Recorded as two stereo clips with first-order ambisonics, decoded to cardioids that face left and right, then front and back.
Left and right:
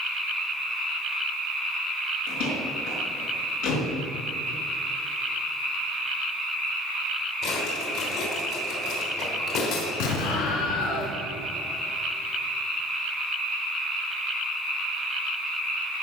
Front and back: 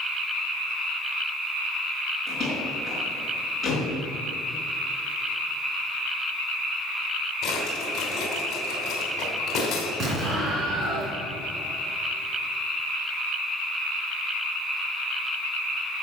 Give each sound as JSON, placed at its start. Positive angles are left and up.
{"t": 2.3, "sound": "a door slam", "azimuth_deg": 75, "distance_m": 4.0}
{"t": 7.4, "sound": "a drawer", "azimuth_deg": 50, "distance_m": 3.0}
{"t": 10.0, "sound": "an explosion", "azimuth_deg": 115, "distance_m": 3.0}